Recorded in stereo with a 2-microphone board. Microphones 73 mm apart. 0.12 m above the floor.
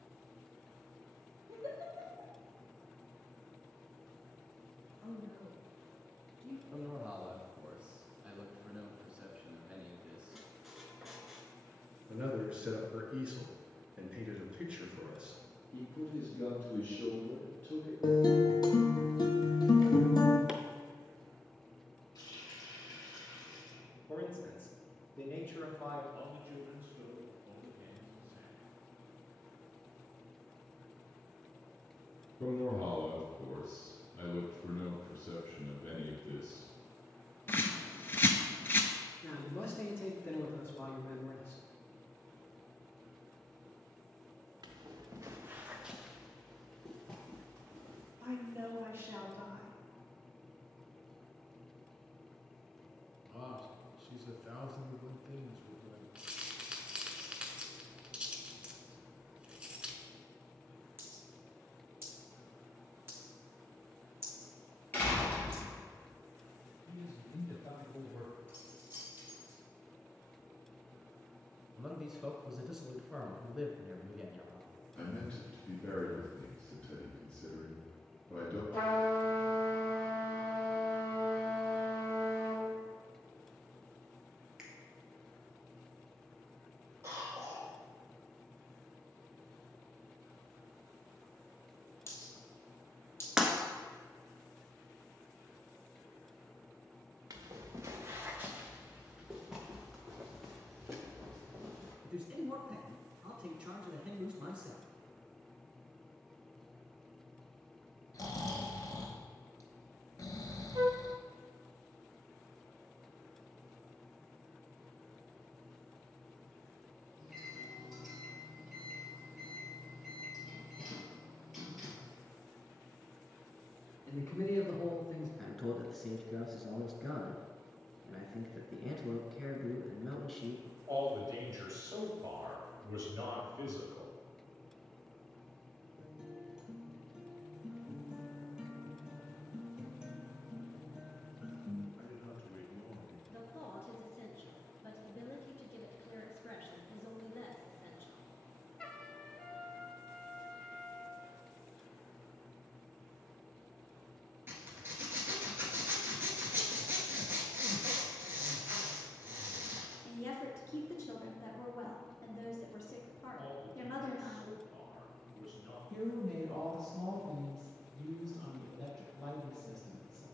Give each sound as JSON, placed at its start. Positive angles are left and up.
{"t": 1.5, "sound": "a giggle", "side_deg": -55, "distance_m": 1.5}
{"t": 5.0, "sound": "a woman speaking", "side_deg": 15, "distance_m": 1.4}
{"t": 6.7, "sound": "a man speaking", "side_deg": -15, "distance_m": 1.0}
{"t": 10.3, "sound": "a squeak", "side_deg": -5, "distance_m": 1.0}
{"t": 12.1, "sound": "a man speaking", "side_deg": -15, "distance_m": 1.5}
{"t": 15.7, "sound": "a man speaking", "side_deg": 25, "distance_m": 1.4}
{"t": 18.0, "sound": "a guitar", "side_deg": 75, "distance_m": 0.9}
{"t": 20.5, "sound": "chopping", "side_deg": -10, "distance_m": 0.5}
{"t": 22.1, "sound": "a running tap", "side_deg": 50, "distance_m": 1.6}
{"t": 24.1, "sound": "a man speaking", "side_deg": 30, "distance_m": 1.2}
{"t": 26.1, "sound": "a man speaking", "side_deg": -30, "distance_m": 1.9}
{"t": 32.4, "sound": "a man speaking", "side_deg": 45, "distance_m": 2.0}
{"t": 37.5, "sound": "a bird", "side_deg": 30, "distance_m": 0.6}
{"t": 39.2, "sound": "a man speaking", "side_deg": 30, "distance_m": 1.7}
{"t": 44.6, "sound": "footsteps", "side_deg": -85, "distance_m": 0.9}
{"t": 48.2, "sound": "a woman speaking", "side_deg": -30, "distance_m": 2.0}
{"t": 53.2, "sound": "a man speaking", "side_deg": 0, "distance_m": 1.2}
{"t": 56.1, "sound": "keys jangling", "side_deg": -15, "distance_m": 0.8}
{"t": 61.0, "sound": "a dropped coin", "side_deg": -35, "distance_m": 0.9}
{"t": 64.9, "sound": "a door slam", "side_deg": 25, "distance_m": 2.0}
{"t": 66.9, "sound": "a man speaking", "side_deg": 45, "distance_m": 1.7}
{"t": 68.5, "sound": "keys jangling", "side_deg": -30, "distance_m": 2.0}
{"t": 71.8, "sound": "a man speaking", "side_deg": -5, "distance_m": 1.1}
{"t": 75.0, "sound": "a man speaking", "side_deg": 15, "distance_m": 2.0}
{"t": 78.7, "sound": "a trumpet", "side_deg": 20, "distance_m": 2.5}
{"t": 84.6, "sound": "a finger snap", "side_deg": -10, "distance_m": 1.7}
{"t": 87.0, "sound": "a cough", "side_deg": -30, "distance_m": 2.5}
{"t": 92.1, "sound": "a dropped coin", "side_deg": 35, "distance_m": 1.2}
{"t": 93.4, "sound": "breaking glass", "side_deg": -10, "distance_m": 1.2}
{"t": 97.3, "sound": "footsteps", "side_deg": -60, "distance_m": 1.0}
{"t": 102.0, "sound": "a man speaking", "side_deg": -15, "distance_m": 1.0}
{"t": 108.1, "sound": "snoring", "side_deg": 55, "distance_m": 0.8}
{"t": 110.8, "sound": "a flute", "side_deg": -75, "distance_m": 0.5}
{"t": 117.2, "sound": "a microwave", "side_deg": -5, "distance_m": 2.5}
{"t": 124.1, "sound": "a man speaking", "side_deg": 45, "distance_m": 1.5}
{"t": 125.4, "sound": "a man speaking", "side_deg": 5, "distance_m": 1.2}
{"t": 130.9, "sound": "a man speaking", "side_deg": -40, "distance_m": 1.9}
{"t": 136.0, "sound": "a guitar", "side_deg": -15, "distance_m": 0.9}
{"t": 142.0, "sound": "a man speaking", "side_deg": 30, "distance_m": 1.3}
{"t": 143.3, "sound": "a woman speaking", "side_deg": 35, "distance_m": 1.6}
{"t": 148.8, "sound": "a trumpet", "side_deg": 10, "distance_m": 0.7}
{"t": 154.5, "sound": "a zipper", "side_deg": -30, "distance_m": 1.1}
{"t": 160.1, "sound": "a woman speaking", "side_deg": 45, "distance_m": 1.4}
{"t": 163.4, "sound": "a man speaking", "side_deg": 0, "distance_m": 1.3}
{"t": 165.9, "sound": "a woman speaking", "side_deg": 5, "distance_m": 2.0}